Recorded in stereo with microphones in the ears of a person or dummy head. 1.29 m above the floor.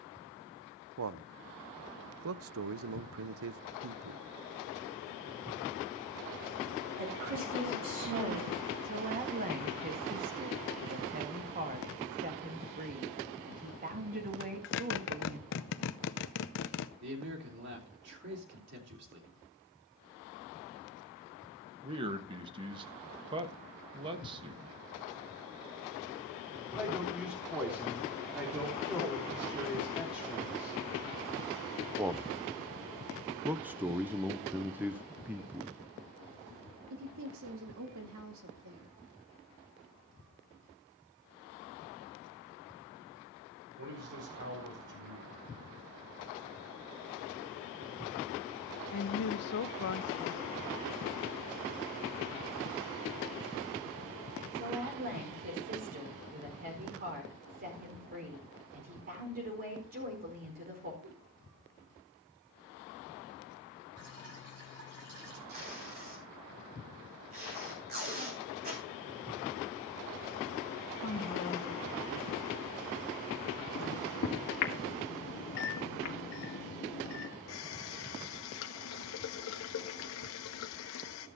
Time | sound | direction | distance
1.0 | a man speaking | 70° right (ahead or behind) | 0.5 m
7.0 | a woman speaking | 65° right (ahead or behind) | 4 m
8.8 | a woman speaking | 40° right (ahead or behind) | 1.5 m
14.4 | a zipper | 65° left (ahead or behind) | 0.7 m
17.0 | a man speaking | 60° right (ahead or behind) | 3 m
21.8 | a man speaking | 25° right (ahead or behind) | 1.2 m
26.7 | a man speaking | 10° right (ahead or behind) | 3 m
32.0 | a man speaking | 10° right (ahead or behind) | 0.6 m
36.9 | a woman speaking | 80° right | 2.0 m
43.8 | a man speaking | 60° right (ahead or behind) | 5 m
48.9 | a woman speaking | 60° left (ahead or behind) | 0.5 m
54.5 | a woman speaking | 45° right (ahead or behind) | 4.5 m
61.0 | a giggle | 80° right | 6.5 m
64.0 | dripping | 80° right | 9.5 m
65.5 | tape being pulled | 50° right (ahead or behind) | 4.5 m
71.0 | a woman speaking | 55° left (ahead or behind) | 1.4 m
73.8 | a microwave | 55° left (ahead or behind) | 1.5 m
77.5 | a running tap | 75° left (ahead or behind) | 1.2 m